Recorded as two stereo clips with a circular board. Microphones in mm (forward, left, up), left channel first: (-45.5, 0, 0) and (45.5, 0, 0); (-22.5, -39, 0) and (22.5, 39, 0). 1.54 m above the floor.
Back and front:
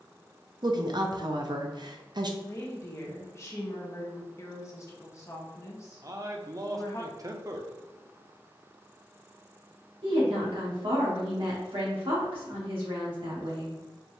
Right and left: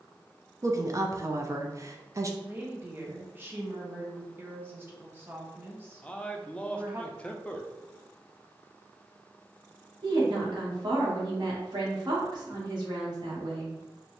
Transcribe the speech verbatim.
Looking up, however, as Reindeer, she murmured with irresistible softness. I've lost Or how my temper. He had not gone far when he met Friend Fox on his rounds that way.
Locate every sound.
0.6 s a woman speaking: 15° left, 0.6 m
2.4 s a woman speaking: 125° left, 1.2 m
6.0 s a man speaking: 45° right, 0.6 m
10.0 s a woman speaking: 20° left, 1.9 m